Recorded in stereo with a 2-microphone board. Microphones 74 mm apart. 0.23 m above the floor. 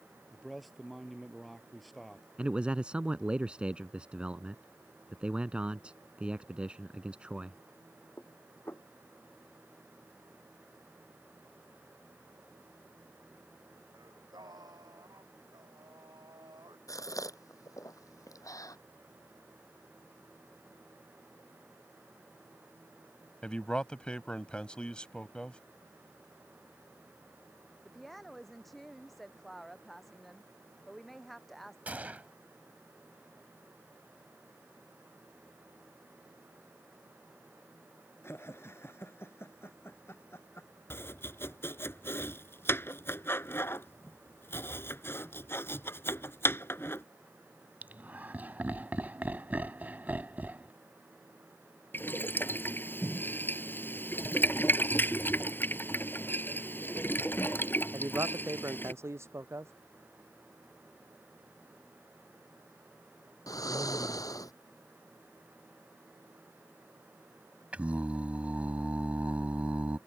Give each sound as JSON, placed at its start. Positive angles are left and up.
{"t": 0.3, "sound": "a man speaking", "side_deg": 0}
{"t": 2.4, "sound": "a man speaking", "side_deg": -15}
{"t": 8.2, "sound": "dishes clattering", "side_deg": 35}
{"t": 13.9, "sound": "singing", "side_deg": -85}
{"t": 16.9, "sound": "a gasp", "side_deg": 55}
{"t": 23.4, "sound": "a man speaking", "side_deg": 15}
{"t": 27.8, "sound": "a woman speaking", "side_deg": 5}
{"t": 31.9, "sound": "a gunshot", "side_deg": -25}
{"t": 38.2, "sound": "laughter", "side_deg": 40}
{"t": 40.9, "sound": "chopping", "side_deg": 35}
{"t": 47.8, "sound": "laughter", "side_deg": -25}
{"t": 51.9, "sound": "boiling", "side_deg": 30}
{"t": 57.9, "sound": "a man speaking", "side_deg": -40}
{"t": 63.5, "sound": "snoring", "side_deg": 60}
{"t": 67.7, "sound": "singing", "side_deg": -20}